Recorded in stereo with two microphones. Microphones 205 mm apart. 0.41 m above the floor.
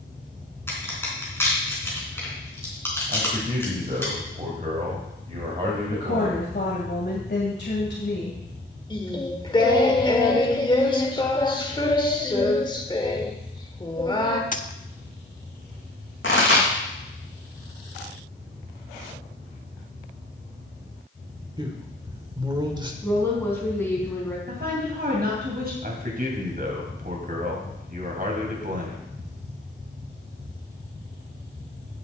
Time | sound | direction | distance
0.7 | a crack | 10° left (ahead or behind) | 4 m
3.1 | a man speaking | 35° right (ahead or behind) | 2.5 m
5.9 | a woman speaking | 60° left (ahead or behind) | 2 m
8.9 | singing | 20° left (ahead or behind) | 1.2 m
14.5 | a dropped coin | 40° left (ahead or behind) | 0.6 m
16.2 | a pop | 70° left (ahead or behind) | 4.5 m
21.6 | a man speaking | 25° right (ahead or behind) | 1.5 m
23.0 | a woman speaking | 10° left (ahead or behind) | 3 m
24.5 | a woman speaking | 50° right (ahead or behind) | 2.5 m
25.8 | a man speaking | 45° right (ahead or behind) | 3 m